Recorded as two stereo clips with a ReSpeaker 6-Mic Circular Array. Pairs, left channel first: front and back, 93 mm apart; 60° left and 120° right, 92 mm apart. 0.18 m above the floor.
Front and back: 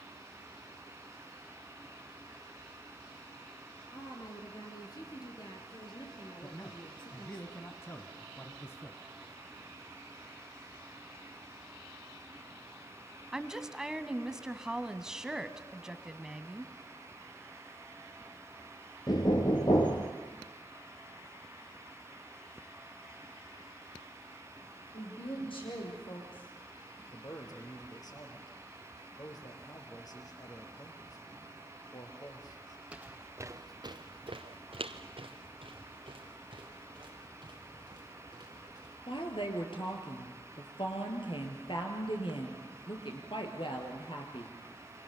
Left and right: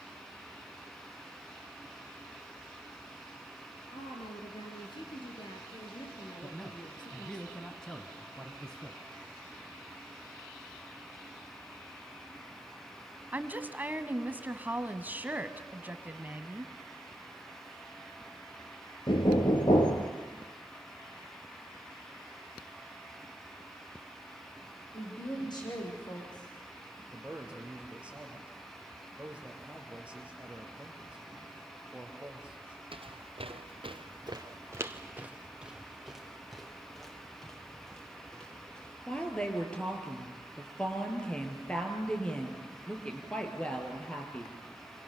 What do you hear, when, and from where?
3.9 s a woman speaking: 50° left, 3.5 m; by 7.4 s 25° left, 4.5 m
6.4 s a man speaking: 15° right, 1.3 m
13.3 s a woman speaking: 110° right, 1.1 m
19.1 s knocking: 40° left, 2 m
24.9 s a woman speaking: 20° left, 7.5 m
27.1 s a man speaking: 45° right, 3.5 m
32.9 s footsteps: 100° right, 1.7 m; by 38.9 s 140° left, 6 m
39.1 s a woman speaking: 20° right, 3.5 m